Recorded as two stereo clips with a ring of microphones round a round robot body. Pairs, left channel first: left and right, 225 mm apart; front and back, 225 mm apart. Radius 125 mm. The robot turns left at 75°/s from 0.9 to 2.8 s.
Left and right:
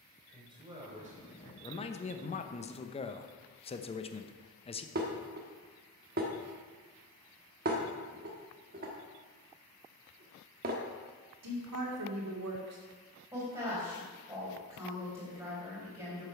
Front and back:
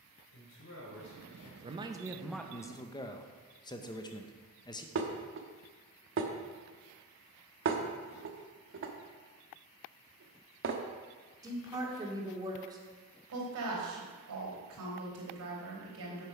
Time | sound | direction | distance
0.3 | a man speaking | 20° right | 3.5 m
1.6 | a man speaking | 145° left | 0.7 m
5.0 | dishes clattering | 145° right | 1.1 m
11.4 | a woman speaking | 105° right | 2.5 m
13.3 | a woman speaking | 170° right | 4 m